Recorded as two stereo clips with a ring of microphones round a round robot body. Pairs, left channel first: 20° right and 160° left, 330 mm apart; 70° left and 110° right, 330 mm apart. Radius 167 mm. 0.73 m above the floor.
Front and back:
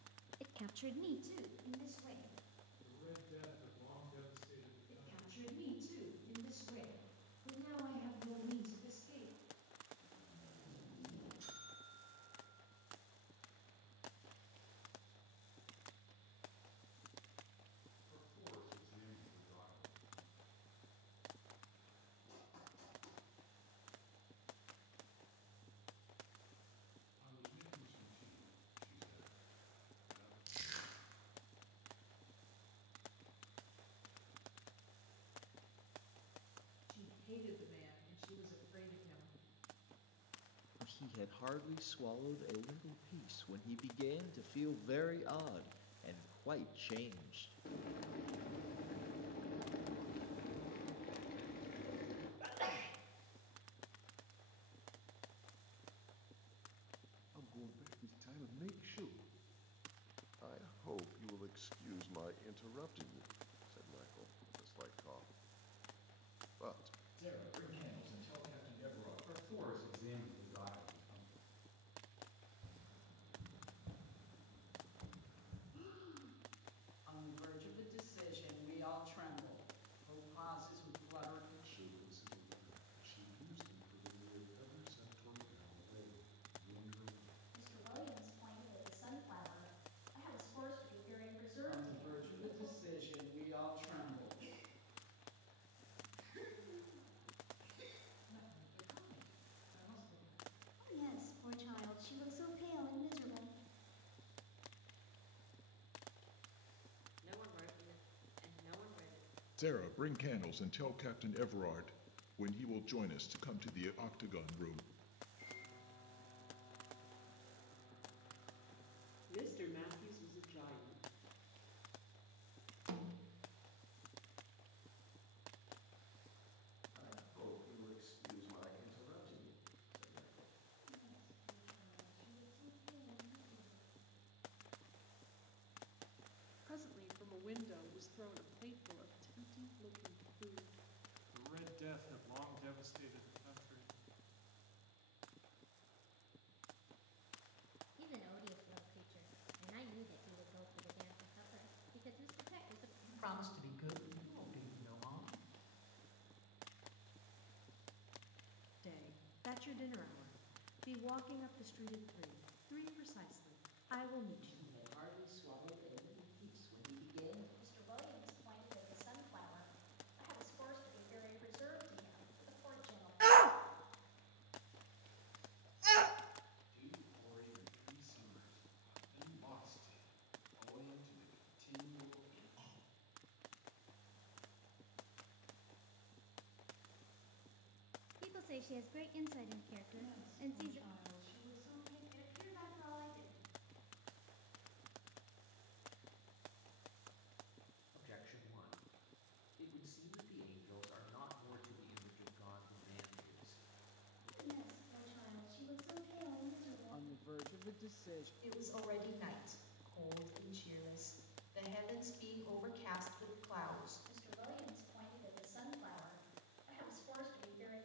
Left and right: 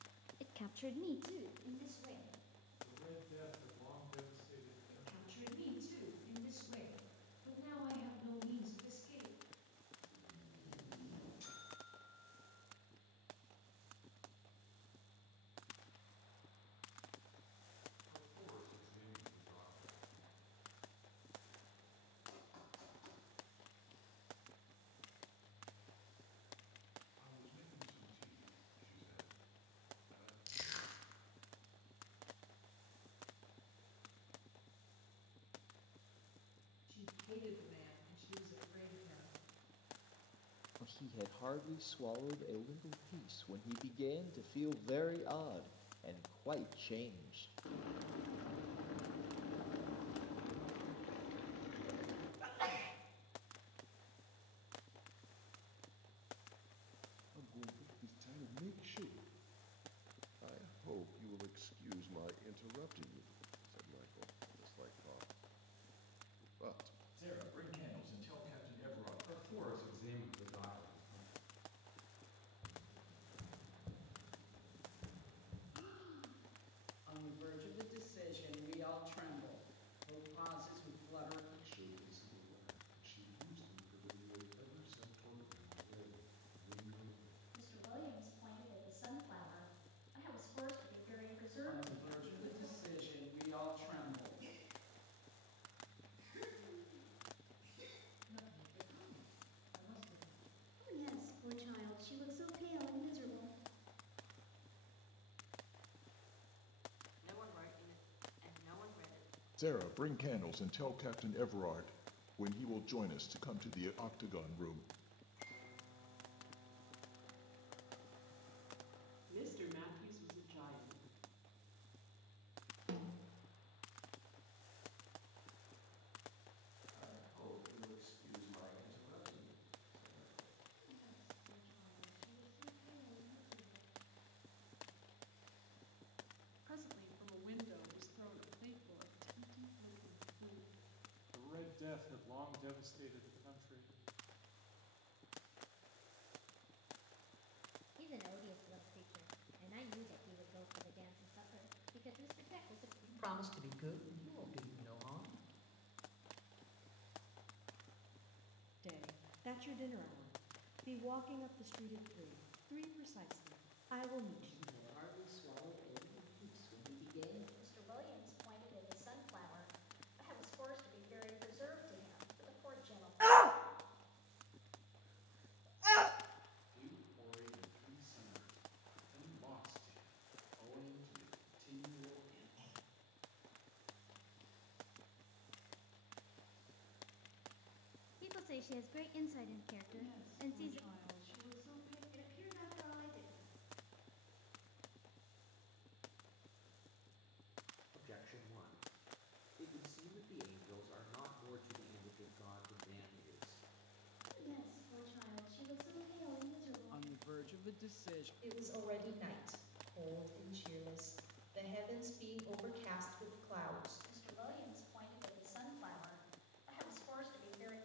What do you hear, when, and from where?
0.4 s a woman speaking: 60° left, 0.6 m; by 2.7 s 175° right, 3 m
2.8 s a man speaking: 30° left, 2.5 m
4.9 s a woman speaking: 55° left, 8 m
10.0 s tape being pulled: 45° left, 4 m
11.4 s a buzzer: 110° left, 9 m
18.1 s a man speaking: 50° left, 6.5 m
22.3 s running footsteps: 50° left, 7.5 m
27.2 s a man speaking: 90° left, 7.5 m
30.5 s crushing: 110° left, 2 m
36.9 s a woman speaking: 60° left, 9 m
40.8 s a man speaking: 5° right, 0.6 m
47.6 s boiling: 35° left, 1.2 m
52.4 s a sneeze: 140° right, 1.3 m
57.3 s a man speaking: 130° right, 1.1 m
60.4 s a man speaking: 110° right, 0.6 m
67.2 s a man speaking: 50° left, 6.5 m
69.3 s a man speaking: 75° left, 6.5 m
72.6 s tapping: 160° left, 2.5 m
75.7 s breathing: 70° left, 9.5 m
77.1 s a woman speaking: 5° left, 3 m
81.5 s a man speaking: 160° right, 3 m
87.5 s a woman speaking: 15° left, 5.5 m
91.7 s a woman speaking: 90° left, 6.5 m
94.4 s a gasp: 170° left, 4.5 m
98.3 s a woman speaking: 15° left, 5.5 m
100.8 s a woman speaking: 55° right, 2.5 m
107.2 s a woman speaking: 100° left, 2 m
109.6 s a man speaking: straight ahead, 0.6 m
115.4 s a microwave: 45° left, 6 m
119.3 s a woman speaking: 85° right, 2 m
122.9 s a snare drum: 170° right, 1.0 m
126.9 s a man speaking: 65° left, 9 m
130.7 s a woman speaking: 95° left, 8 m
136.7 s a woman speaking: 110° right, 1.4 m
141.3 s a man speaking: 170° left, 1.9 m
148.0 s a woman speaking: 170° right, 1.0 m
153.0 s a man speaking: 20° right, 2.5 m
158.8 s a woman speaking: 55° right, 1.3 m
164.4 s a man speaking: 120° left, 2.5 m
167.6 s a woman speaking: 160° left, 4 m
173.2 s a shout: 170° left, 0.6 m
176.7 s a man speaking: 30° right, 3.5 m
182.6 s a clunk: straight behind, 4 m
188.2 s a woman speaking: 110° left, 0.9 m
189.8 s a woman speaking: 155° left, 4.5 m
192.1 s a woman speaking: 5° left, 3 m
197.9 s a man speaking: 15° right, 1.6 m
204.3 s a woman speaking: 115° left, 9 m
206.9 s a woman speaking: 50° left, 0.6 m
208.4 s a woman speaking: 45° right, 3 m
214.1 s a woman speaking: 95° left, 4 m